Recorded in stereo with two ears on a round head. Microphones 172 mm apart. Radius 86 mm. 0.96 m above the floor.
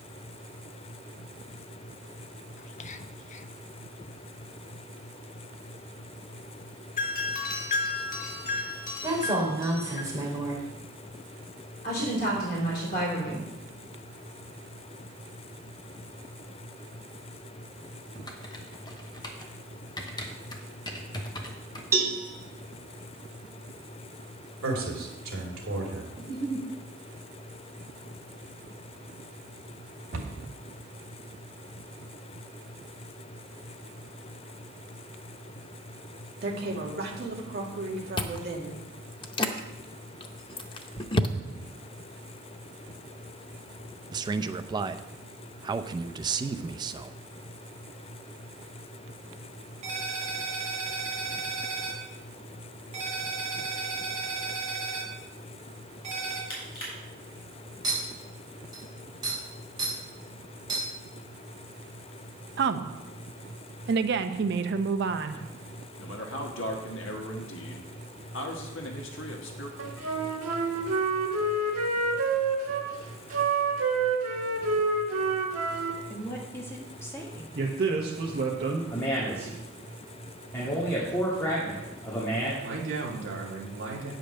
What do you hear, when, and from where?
2.6 s whispering: 35° left (ahead or behind), 0.6 m
7.0 s a doorbell: 45° left (ahead or behind), 2 m
9.0 s a woman speaking: 15° right (ahead or behind), 3 m
11.8 s a woman speaking: 40° left (ahead or behind), 3 m
18.1 s typing on a keyboard: 20° left (ahead or behind), 1.0 m
21.9 s a cowbell: 15° right (ahead or behind), 4 m
24.6 s a man speaking: 75° right (ahead or behind), 3 m
26.2 s a giggle: 20° right (ahead or behind), 2 m
30.1 s a cupboard door: 80° right, 1.4 m
36.4 s a woman speaking: 55° right (ahead or behind), 1.9 m
38.2 s chewing: 25° left (ahead or behind), 0.7 m
44.1 s a man speaking: 20° right (ahead or behind), 0.5 m
49.8 s a ringtone: 35° right (ahead or behind), 3.5 m
56.5 s crushing: 30° left (ahead or behind), 4 m
57.8 s a clink: 25° right (ahead or behind), 3.5 m
62.6 s a woman speaking: 60° right (ahead or behind), 0.7 m
66.0 s a man speaking: 70° left (ahead or behind), 1.6 m
69.8 s a flute: 85° right, 1.7 m
76.1 s a woman speaking: 15° left (ahead or behind), 1.6 m
77.5 s a man speaking: 55° right (ahead or behind), 1.2 m
78.9 s a man speaking: 15° left (ahead or behind), 2.0 m
82.6 s a man speaking: 70° right (ahead or behind), 2.5 m